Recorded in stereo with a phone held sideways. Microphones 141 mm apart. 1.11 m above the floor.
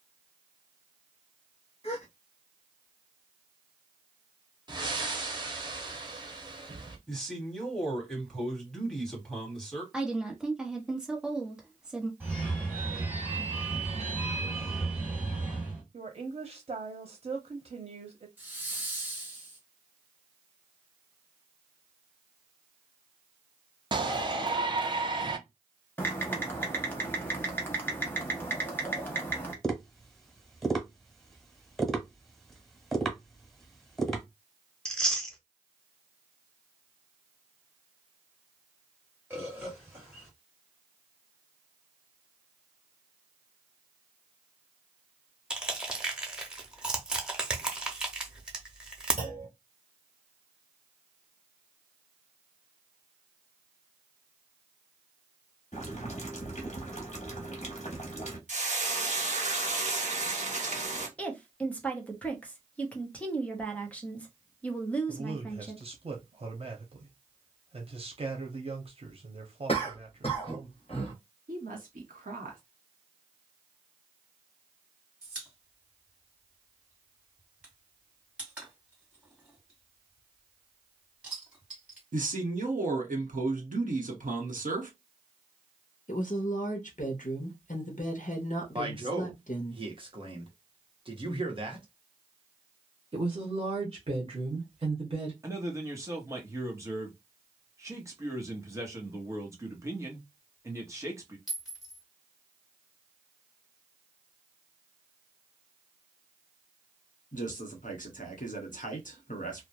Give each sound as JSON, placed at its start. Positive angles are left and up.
{"t": 1.8, "sound": "a gasp", "side_deg": 45, "distance_m": 0.9}
{"t": 4.7, "sound": "breathing", "side_deg": -30, "distance_m": 0.7}
{"t": 7.1, "sound": "a man speaking", "side_deg": 5, "distance_m": 1.5}
{"t": 9.9, "sound": "a woman speaking", "side_deg": -5, "distance_m": 0.9}
{"t": 12.2, "sound": "a phone ringing", "side_deg": -10, "distance_m": 1.6}
{"t": 15.9, "sound": "a woman speaking", "side_deg": -45, "distance_m": 0.6}
{"t": 18.4, "sound": "a hiss", "side_deg": -15, "distance_m": 0.9}
{"t": 23.9, "sound": "a shout", "side_deg": -30, "distance_m": 0.6}
{"t": 26.0, "sound": "typing on a keyboard", "side_deg": 15, "distance_m": 0.7}
{"t": 29.6, "sound": "tapping", "side_deg": 0, "distance_m": 0.9}
{"t": 34.9, "sound": "chewing", "side_deg": 5, "distance_m": 0.8}
{"t": 39.3, "sound": "a bird", "side_deg": -15, "distance_m": 1.1}
{"t": 45.5, "sound": "crushing", "side_deg": -5, "distance_m": 0.7}
{"t": 49.2, "sound": "a clunk", "side_deg": -60, "distance_m": 1.4}
{"t": 55.7, "sound": "boiling", "side_deg": 50, "distance_m": 0.9}
{"t": 58.5, "sound": "frying", "side_deg": -55, "distance_m": 0.8}
{"t": 61.2, "sound": "a woman speaking", "side_deg": 10, "distance_m": 0.8}
{"t": 65.1, "sound": "a man speaking", "side_deg": -40, "distance_m": 0.6}
{"t": 69.7, "sound": "a cough", "side_deg": 45, "distance_m": 1.0}
{"t": 71.5, "sound": "a woman speaking", "side_deg": -80, "distance_m": 1.0}
{"t": 75.2, "sound": "a pop", "side_deg": -5, "distance_m": 1.8}
{"t": 82.1, "sound": "a man speaking", "side_deg": -65, "distance_m": 1.1}
{"t": 86.1, "sound": "a woman speaking", "side_deg": 60, "distance_m": 0.6}
{"t": 88.8, "sound": "a man speaking", "side_deg": -35, "distance_m": 0.9}
{"t": 93.1, "sound": "a woman speaking", "side_deg": -35, "distance_m": 0.7}
{"t": 95.4, "sound": "a man speaking", "side_deg": -20, "distance_m": 0.9}
{"t": 101.5, "sound": "a clink", "side_deg": 0, "distance_m": 1.4}
{"t": 107.3, "sound": "a man speaking", "side_deg": 65, "distance_m": 1.0}